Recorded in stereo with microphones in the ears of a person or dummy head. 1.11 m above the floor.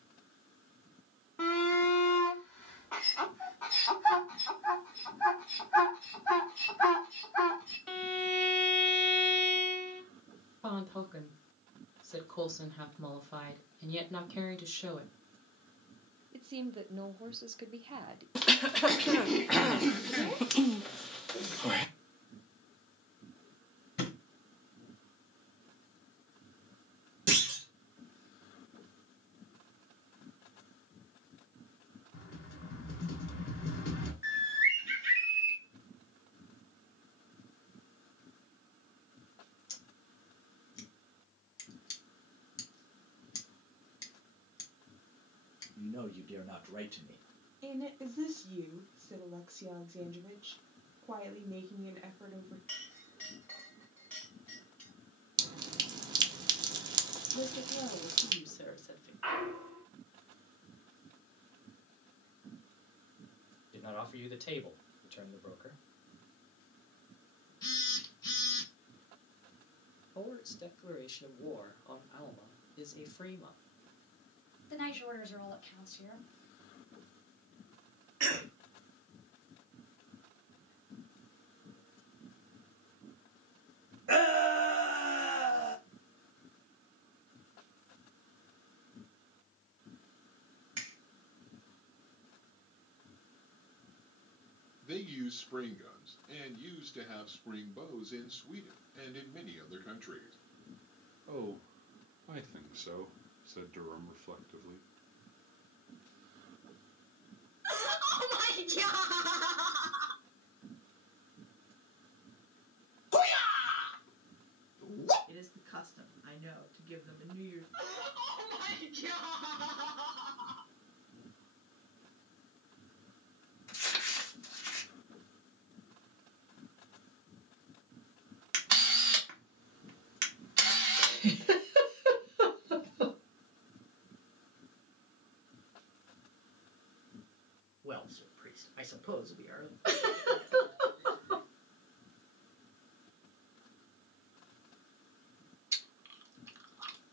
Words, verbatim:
Von Hocken, said Coulson, half mollified, and yet not caring to show it. It seemed that no horses could be had. You know you dare not write to me. Anna, is this you? Said Alexei Alexandrovich, quietly making an effort over... Mister Carroll will see you, sir, said Victor. Did not offer you the table, returned the broker. Howards' declaration of war on Alma is a free month. The night orders are all that counts here. They use spring guns, and used to have spring bows in Sweden and in many other countries. Oh, I think so, said Durham reflectively. Oh my God! It is the custom, I know, to give them a New Year's... Oh my God! Well, Sir Priest, I suppose we are...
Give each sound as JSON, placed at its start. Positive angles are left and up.
{"t": 1.4, "sound": "a shout", "side_deg": 5, "distance_m": 0.8}
{"t": 7.9, "sound": "a violin", "side_deg": 0, "distance_m": 1.2}
{"t": 10.6, "sound": "a woman speaking", "side_deg": -5, "distance_m": 1.2}
{"t": 16.3, "sound": "a woman speaking", "side_deg": -35, "distance_m": 0.5}
{"t": 18.4, "sound": "throat clearing", "side_deg": 0, "distance_m": 0.5}
{"t": 24.0, "sound": "a thud", "side_deg": 50, "distance_m": 1.5}
{"t": 27.3, "sound": "a clunk", "side_deg": -55, "distance_m": 1.3}
{"t": 32.1, "sound": "a rattle", "side_deg": 65, "distance_m": 1.3}
{"t": 34.2, "sound": "a bird", "side_deg": -15, "distance_m": 1.0}
{"t": 39.7, "sound": "scissors", "side_deg": 20, "distance_m": 0.7}
{"t": 45.8, "sound": "a man speaking", "side_deg": -10, "distance_m": 0.6}
{"t": 47.6, "sound": "a woman speaking", "side_deg": -15, "distance_m": 0.9}
{"t": 52.7, "sound": "a clink", "side_deg": 5, "distance_m": 1.3}
{"t": 55.4, "sound": "dripping", "side_deg": -25, "distance_m": 0.6}
{"t": 57.3, "sound": "a woman speaking", "side_deg": 40, "distance_m": 1.0}
{"t": 59.2, "sound": "a clunk", "side_deg": 0, "distance_m": 1.5}
{"t": 63.7, "sound": "a man speaking", "side_deg": 35, "distance_m": 1.1}
{"t": 67.6, "sound": "a phone buzzing", "side_deg": 20, "distance_m": 1.0}
{"t": 70.2, "sound": "a man speaking", "side_deg": 20, "distance_m": 0.8}
{"t": 74.7, "sound": "a woman speaking", "side_deg": 65, "distance_m": 1.3}
{"t": 78.2, "sound": "a cough", "side_deg": -70, "distance_m": 1.1}
{"t": 84.1, "sound": "a shout", "side_deg": -55, "distance_m": 1.3}
{"t": 90.8, "sound": "a finger snap", "side_deg": -55, "distance_m": 1.3}
{"t": 94.8, "sound": "a man speaking", "side_deg": -5, "distance_m": 0.7}
{"t": 101.3, "sound": "a man speaking", "side_deg": -35, "distance_m": 0.5}
{"t": 107.6, "sound": "laughter", "side_deg": -15, "distance_m": 0.6}
{"t": 113.1, "sound": "a shout", "side_deg": 60, "distance_m": 0.7}
{"t": 115.3, "sound": "a woman speaking", "side_deg": -55, "distance_m": 1.5}
{"t": 117.7, "sound": "laughter", "side_deg": -50, "distance_m": 0.5}
{"t": 123.7, "sound": "crumpling", "side_deg": 15, "distance_m": 1.0}
{"t": 128.5, "sound": "a camera shutter", "side_deg": -55, "distance_m": 0.8}
{"t": 131.0, "sound": "a giggle", "side_deg": -40, "distance_m": 1.2}
{"t": 137.8, "sound": "a man speaking", "side_deg": -60, "distance_m": 1.4}
{"t": 139.8, "sound": "a giggle", "side_deg": -55, "distance_m": 1.5}
{"t": 145.7, "sound": "chewing", "side_deg": -20, "distance_m": 0.6}